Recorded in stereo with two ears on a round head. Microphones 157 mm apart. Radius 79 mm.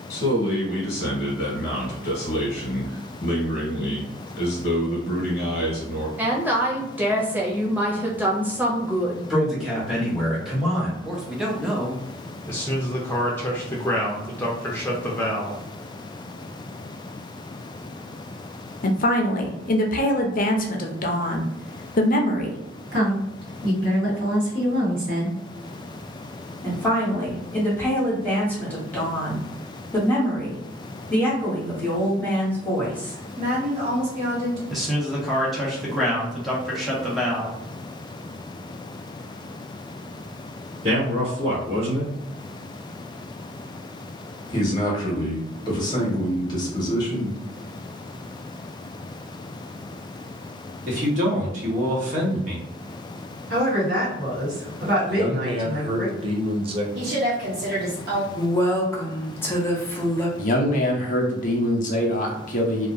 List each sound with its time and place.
0.1 s a man speaking: 40° left (ahead or behind), 1.1 m
6.2 s a woman speaking: 10° right (ahead or behind), 0.7 m
9.3 s a man speaking: 5° right (ahead or behind), 1.1 m
11.1 s a man speaking: 5° right (ahead or behind), 0.6 m
12.5 s a man speaking: 10° left (ahead or behind), 0.5 m
18.8 s a woman speaking: 50° left (ahead or behind), 0.6 m
22.9 s a woman speaking: 60° right (ahead or behind), 1.7 m
26.6 s a woman speaking: 10° left (ahead or behind), 1.2 m
33.4 s a woman speaking: 40° right (ahead or behind), 1.5 m
34.7 s a man speaking: centre (ahead or behind), 0.9 m
40.8 s a man speaking: 45° right (ahead or behind), 1.1 m
44.5 s a man speaking: 25° left (ahead or behind), 1.1 m
50.9 s a man speaking: 45° right (ahead or behind), 1.3 m
53.5 s a woman speaking: 65° right (ahead or behind), 1.6 m
55.1 s a man speaking: 35° right (ahead or behind), 0.6 m
57.0 s a woman speaking: 60° right (ahead or behind), 0.9 m
58.4 s a woman speaking: 15° left (ahead or behind), 0.7 m
60.4 s a man speaking: 50° left (ahead or behind), 0.7 m